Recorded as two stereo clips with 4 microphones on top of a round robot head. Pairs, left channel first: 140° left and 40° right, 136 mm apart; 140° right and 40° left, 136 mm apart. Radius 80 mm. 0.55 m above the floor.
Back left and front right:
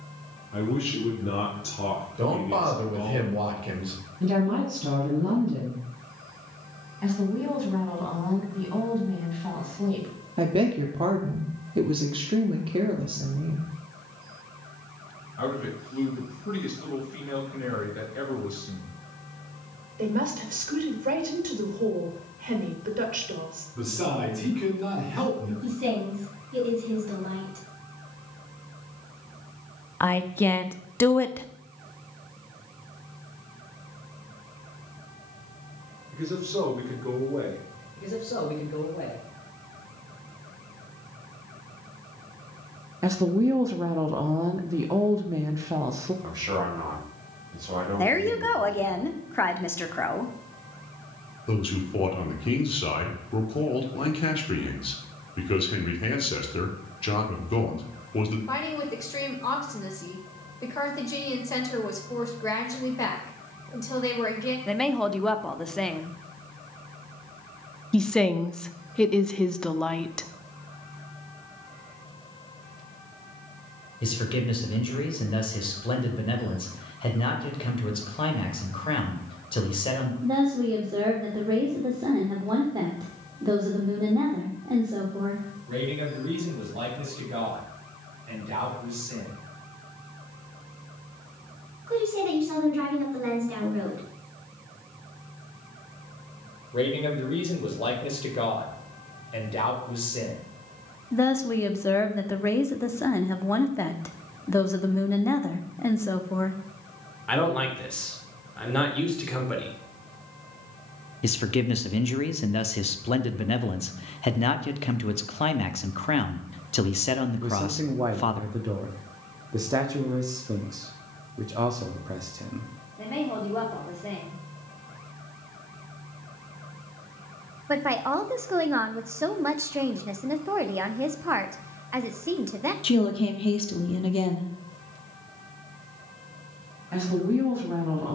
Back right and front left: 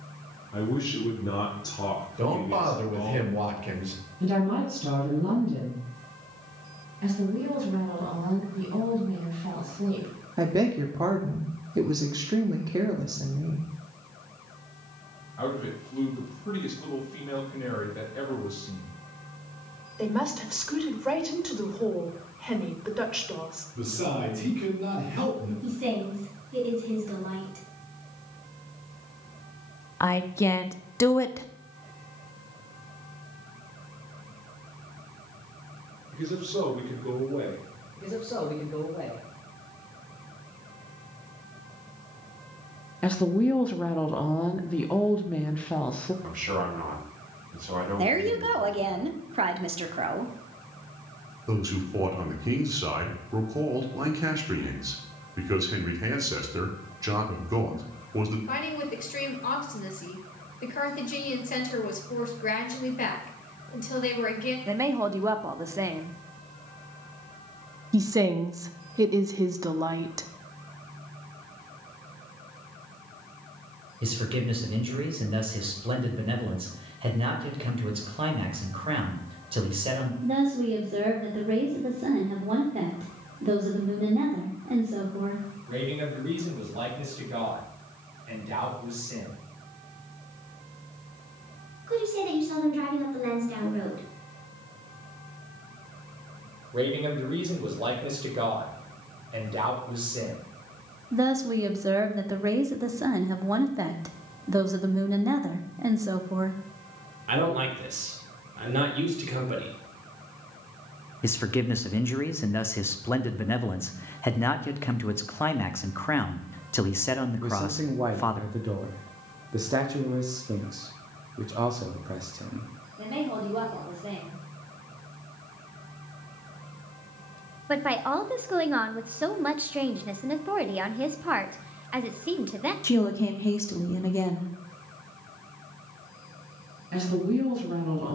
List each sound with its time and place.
0.5 s a man speaking: 165° left, 1.9 m
2.2 s a man speaking: 10° left, 2.5 m
4.2 s a woman speaking: 5° right, 6.5 m
7.0 s a woman speaking: 55° left, 3.5 m
10.4 s a woman speaking: 10° right, 1.0 m
15.4 s a man speaking: 150° left, 3 m
20.0 s a woman speaking: 45° right, 2.0 m
23.8 s a man speaking: 50° left, 5 m
25.6 s a woman speaking: 5° left, 4.5 m
30.0 s a woman speaking: 170° right, 0.7 m
36.1 s a man speaking: 25° left, 2.5 m
38.0 s a man speaking: 140° left, 3 m
43.0 s a woman speaking: 70° right, 0.8 m
46.2 s a man speaking: 20° left, 3.5 m
48.0 s a woman speaking: 70° left, 1.1 m
51.5 s a man speaking: 100° left, 2.0 m
58.5 s a woman speaking: 155° right, 2.5 m
64.7 s a woman speaking: 55° left, 0.8 m
67.9 s a woman speaking: 60° left, 0.8 m
74.0 s a man speaking: 90° left, 2.5 m
80.2 s a woman speaking: 15° left, 1.5 m
85.7 s a man speaking: straight ahead, 4.5 m
91.9 s a woman speaking: 35° left, 6 m
96.7 s a man speaking: 90° left, 2.5 m
101.1 s a woman speaking: 85° left, 1.1 m
107.3 s a man speaking: 55° left, 1.7 m
111.2 s a man speaking: 155° left, 0.8 m
117.4 s a man speaking: straight ahead, 1.0 m
123.0 s a woman speaking: 75° left, 1.7 m
127.7 s a woman speaking: 15° right, 0.8 m
132.8 s a woman speaking: 160° left, 1.1 m
136.9 s a woman speaking: 30° left, 4 m